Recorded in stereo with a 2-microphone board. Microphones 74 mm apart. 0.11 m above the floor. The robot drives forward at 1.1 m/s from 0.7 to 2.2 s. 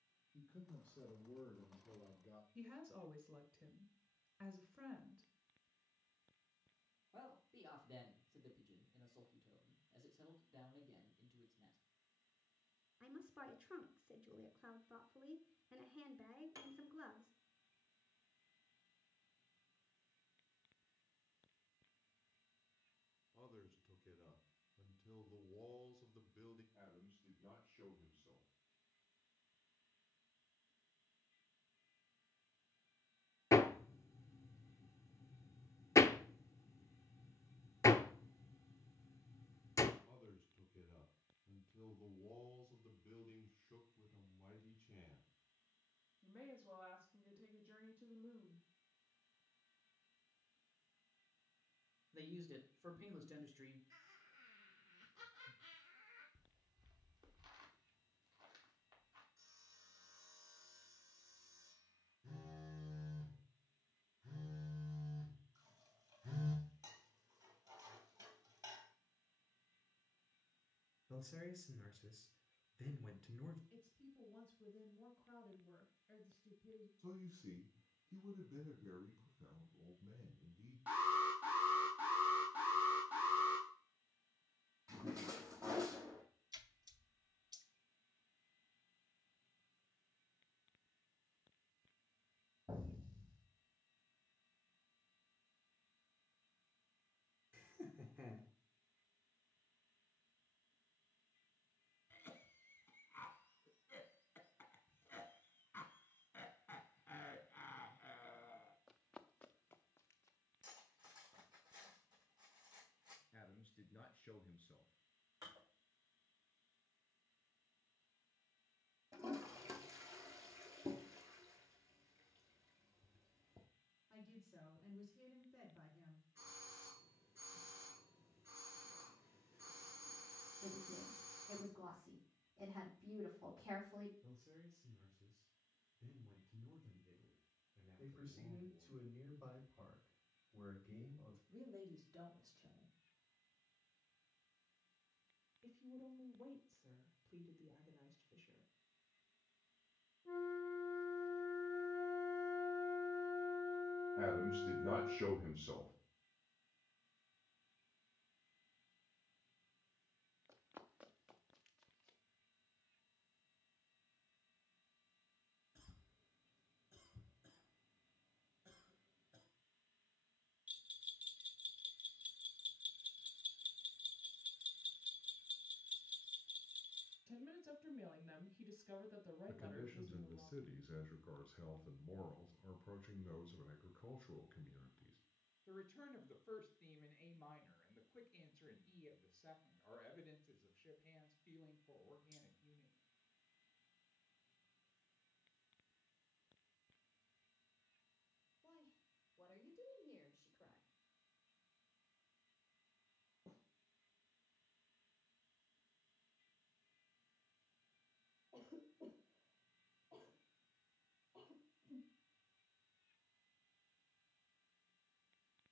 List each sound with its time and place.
0.3 s a man speaking: 15° left (ahead or behind), 1.7 m
2.5 s a woman speaking: 25° right (ahead or behind), 1.2 m
7.1 s a man speaking: 50° right (ahead or behind), 2.5 m
13.0 s a woman speaking: 15° right (ahead or behind), 1.2 m
16.6 s a piano: 50° right (ahead or behind), 0.9 m
23.3 s a man speaking: centre (ahead or behind), 1.3 m
26.7 s a man speaking: 20° right (ahead or behind), 3 m
33.5 s hammering: 45° left (ahead or behind), 0.5 m
40.0 s a man speaking: 15° left (ahead or behind), 3 m
46.2 s a woman speaking: 20° right (ahead or behind), 4 m
52.1 s a man speaking: 45° right (ahead or behind), 1.8 m
53.9 s laughter: 50° right (ahead or behind), 2.5 m
56.4 s footsteps: 85° right, 1.3 m; by 59.3 s 70° right (ahead or behind), 4 m
59.4 s sawing: 55° right (ahead or behind), 1.9 m
62.2 s a phone buzzing: 65° right (ahead or behind), 4.5 m
65.5 s dishes clattering: 55° right (ahead or behind), 1.6 m
71.1 s a man speaking: centre (ahead or behind), 1.7 m
73.7 s a woman speaking: 20° left (ahead or behind), 1.5 m
77.0 s a man speaking: 55° right (ahead or behind), 3.5 m
80.9 s an alarm: 20° right (ahead or behind), 3 m
84.9 s a splash: 50° right (ahead or behind), 2.0 m
86.5 s a splash: 65° right (ahead or behind), 0.5 m
92.7 s an explosion: 60° right (ahead or behind), 1.6 m
97.5 s laughter: 25° right (ahead or behind), 1.9 m
102.1 s a cough: 25° left (ahead or behind), 1.2 m
108.9 s running footsteps: centre (ahead or behind), 0.6 m; by 110.4 s 40° left (ahead or behind), 1.2 m
110.6 s cutlery clinking: 75° right (ahead or behind), 4.5 m
113.3 s a man speaking: 20° left (ahead or behind), 1.5 m
115.4 s dishes clattering: 60° right (ahead or behind), 5.5 m
119.1 s a toilet flushing: 45° right (ahead or behind), 1.2 m
124.1 s a woman speaking: 5° right (ahead or behind), 5 m
126.3 s a doorbell: 45° right (ahead or behind), 3 m
130.6 s a woman speaking: 70° right (ahead or behind), 5.5 m
134.2 s a man speaking: 40° right (ahead or behind), 1.8 m
138.0 s a man speaking: 15° right (ahead or behind), 4.5 m
141.5 s a woman speaking: 55° right (ahead or behind), 3.5 m
145.6 s a woman speaking: 45° right (ahead or behind), 2 m
150.2 s a flute: 25° left (ahead or behind), 1.5 m
154.2 s a man speaking: 50° right (ahead or behind), 3.5 m
160.5 s running footsteps: 45° right (ahead or behind), 0.9 m; by 162.2 s 15° left (ahead or behind), 1.4 m
165.8 s a cough: 40° right (ahead or behind), 1.5 m
170.7 s a bell: 20° right (ahead or behind), 0.6 m
177.3 s a woman speaking: 35° right (ahead or behind), 1.6 m
179.5 s a man speaking: 15° left (ahead or behind), 1.2 m
185.7 s a woman speaking: 10° left (ahead or behind), 1.7 m
192.3 s cutlery clinking: 65° right (ahead or behind), 3 m
198.6 s a woman speaking: 25° left (ahead or behind), 2 m
203.5 s a snare drum: 45° right (ahead or behind), 2.5 m
208.5 s a cough: 35° right (ahead or behind), 3 m